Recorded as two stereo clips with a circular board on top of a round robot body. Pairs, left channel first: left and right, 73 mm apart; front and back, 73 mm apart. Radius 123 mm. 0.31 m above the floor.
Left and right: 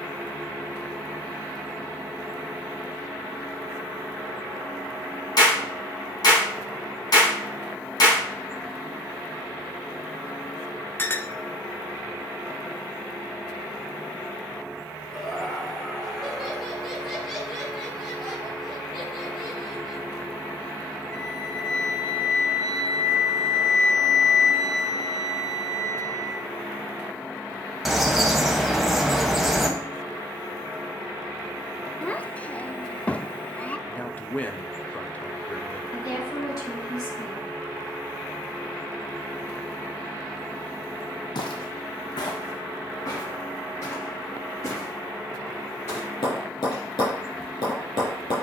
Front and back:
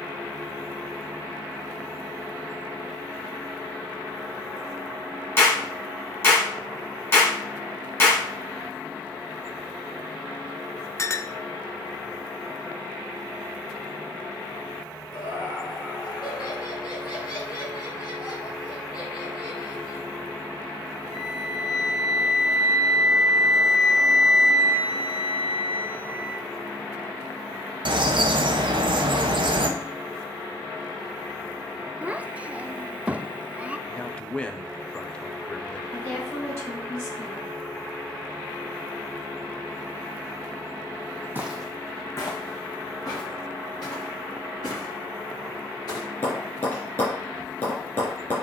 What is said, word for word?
Win from Tom Brady. I get from a two-piece game.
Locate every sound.
5.4 s a clap: 60° left, 3 m
11.0 s a clink: 40° left, 0.6 m
15.1 s laughter: 5° left, 3 m
21.1 s a flute: 20° left, 3.5 m
27.9 s a bird: 175° right, 0.7 m
32.0 s a child speaking: 135° left, 0.5 m
33.9 s a man speaking: 55° left, 0.9 m
35.9 s a woman speaking: 55° left, 3.5 m
41.4 s footsteps: 115° left, 0.8 m; by 46.0 s 35° left, 7 m
46.2 s tapping: 65° left, 4 m